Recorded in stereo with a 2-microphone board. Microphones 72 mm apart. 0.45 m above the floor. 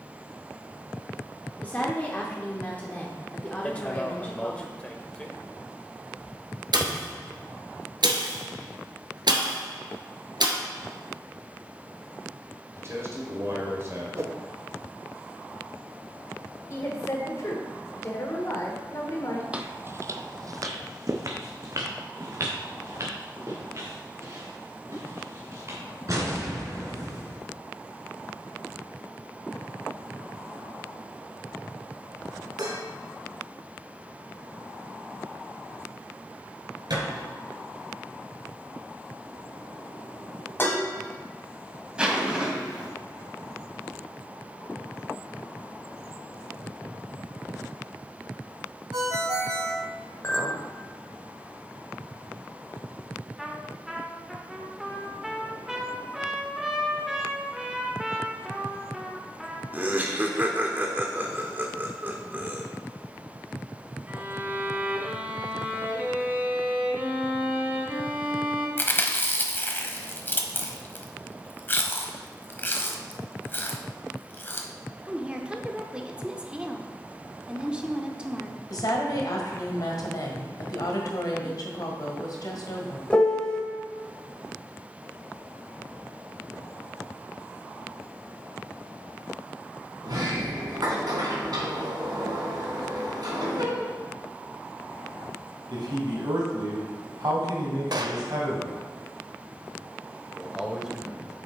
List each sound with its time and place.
1.6 s a woman speaking: 20° left (ahead or behind), 0.9 m
3.6 s hammering: 15° left (ahead or behind), 0.8 m
6.7 s a pop: 80° right, 1.7 m
12.7 s a man speaking: 40° right (ahead or behind), 2 m
14.2 s a whoosh: 40° right (ahead or behind), 0.6 m
16.7 s a woman speaking: 45° left (ahead or behind), 1.6 m
19.5 s footsteps: 15° right (ahead or behind), 0.6 m; by 25.8 s 40° right (ahead or behind), 4.5 m
26.1 s an explosion: 45° right (ahead or behind), 2.5 m
32.6 s dishes clattering: 65° right (ahead or behind), 3.5 m
36.9 s a thud: 75° right (ahead or behind), 3.5 m
40.6 s dishes clattering: 30° left (ahead or behind), 1.6 m
42.0 s a zipper: 15° right (ahead or behind), 1.7 m
48.9 s a ringtone: 65° right (ahead or behind), 1.7 m
50.2 s a clink: 40° left (ahead or behind), 1.0 m
53.4 s a trumpet: 5° right (ahead or behind), 1.1 m
59.7 s laughter: 25° right (ahead or behind), 0.9 m
64.1 s a violin: 25° right (ahead or behind), 1.2 m
68.8 s chewing: 30° left (ahead or behind), 0.9 m
75.0 s a woman speaking: 15° right (ahead or behind), 0.8 m
78.7 s a woman speaking: 60° left (ahead or behind), 1.8 m
83.1 s a piano: 15° left (ahead or behind), 1.1 m
90.0 s a sliding door: 65° right (ahead or behind), 3.5 m
95.7 s a man speaking: 70° right (ahead or behind), 2.5 m
97.9 s a gunshot: 65° right (ahead or behind), 0.6 m
100.3 s a man speaking: 10° right (ahead or behind), 1.5 m